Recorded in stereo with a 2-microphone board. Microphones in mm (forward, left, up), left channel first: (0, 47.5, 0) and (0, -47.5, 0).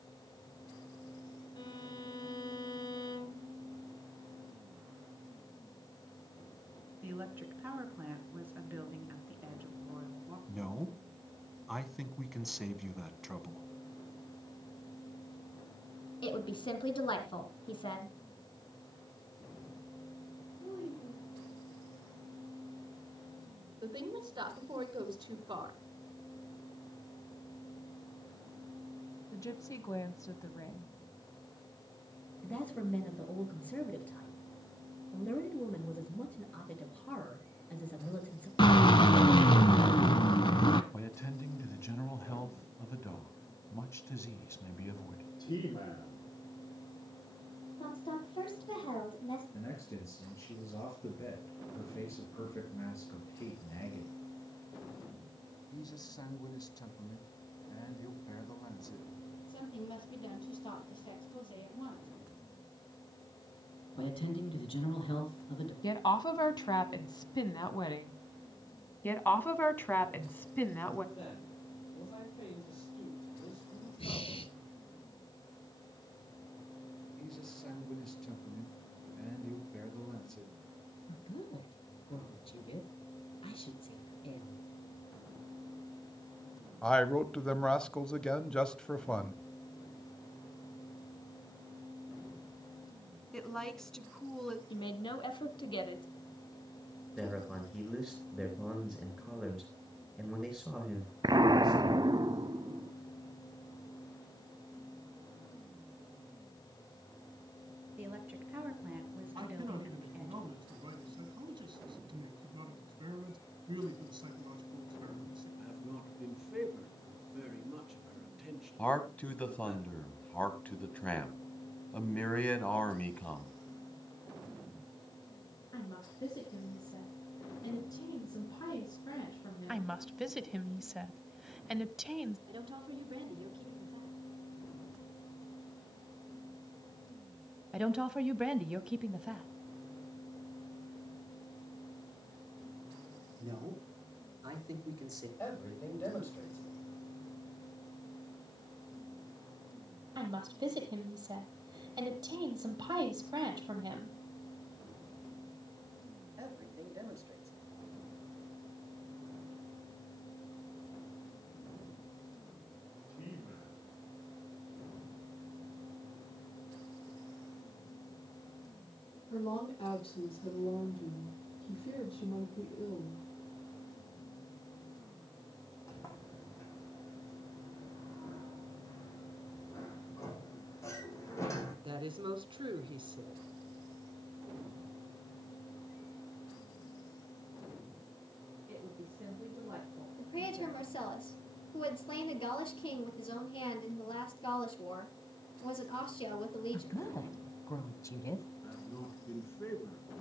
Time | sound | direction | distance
1.6 | a violin | 50° left (ahead or behind) | 1.5 m
7.0 | a woman speaking | 20° right (ahead or behind) | 3.5 m
10.5 | a man speaking | centre (ahead or behind) | 1.6 m
16.2 | a woman speaking | 60° left (ahead or behind) | 2 m
20.6 | a child speaking | 65° left (ahead or behind) | 7 m
23.8 | a woman speaking | 50° right (ahead or behind) | 3.5 m
29.3 | a woman speaking | 35° left (ahead or behind) | 1.1 m
32.4 | a woman speaking | 15° left (ahead or behind) | 4.5 m
38.6 | a drill | 55° left (ahead or behind) | 1.1 m
40.9 | a man speaking | 30° left (ahead or behind) | 1.8 m
45.4 | a man speaking | 45° left (ahead or behind) | 7 m
47.8 | a woman speaking | 60° left (ahead or behind) | 6.5 m
49.5 | a man speaking | 30° left (ahead or behind) | 4.5 m
55.7 | a man speaking | 45° left (ahead or behind) | 2 m
59.5 | a woman speaking | 60° left (ahead or behind) | 5.5 m
64.0 | a man speaking | 65° left (ahead or behind) | 4 m
65.8 | a woman speaking | 50° left (ahead or behind) | 1.5 m
69.0 | a woman speaking | 20° left (ahead or behind) | 1.5 m
71.2 | a man speaking | 80° left | 6.5 m
74.0 | breathing | 75° left (ahead or behind) | 1.2 m
77.2 | a man speaking | 5° left (ahead or behind) | 4.5 m
81.1 | a woman speaking | 75° left (ahead or behind) | 3.5 m
86.8 | a man speaking | 10° left (ahead or behind) | 1.0 m
93.3 | a woman speaking | 5° left (ahead or behind) | 2.0 m
94.7 | a woman speaking | 60° left (ahead or behind) | 2 m
97.2 | a man speaking | 5° left (ahead or behind) | 3.5 m
101.2 | an explosion | 50° right (ahead or behind) | 0.7 m
108.0 | a woman speaking | 20° right (ahead or behind) | 4 m
109.3 | a man speaking | 55° right (ahead or behind) | 4 m
115.6 | a man speaking | 5° right (ahead or behind) | 4.5 m
118.8 | a man speaking | 15° left (ahead or behind) | 1.9 m
125.7 | a woman speaking | 40° left (ahead or behind) | 3.5 m
129.7 | a woman speaking | 5° right (ahead or behind) | 1.0 m
132.5 | a woman speaking | 55° right (ahead or behind) | 3 m
137.7 | a woman speaking | 10° right (ahead or behind) | 1.0 m
143.4 | a man speaking | 40° right (ahead or behind) | 4.5 m
145.4 | a man speaking | 25° left (ahead or behind) | 9 m
150.2 | a woman speaking | 45° right (ahead or behind) | 6 m
156.4 | a man speaking | 35° right (ahead or behind) | 4.5 m
163.1 | a man speaking | 30° left (ahead or behind) | 4.5 m
169.3 | a woman speaking | 75° left (ahead or behind) | 8.5 m
175.9 | a sliding door | 30° left (ahead or behind) | 4 m
181.8 | a woman speaking | 60° right (ahead or behind) | 2 m
188.7 | a woman speaking | 20° right (ahead or behind) | 5 m
190.2 | a woman speaking | 65° left (ahead or behind) | 4 m
196.7 | a woman speaking | 35° left (ahead or behind) | 1.1 m
198.6 | a man speaking | 25° left (ahead or behind) | 3 m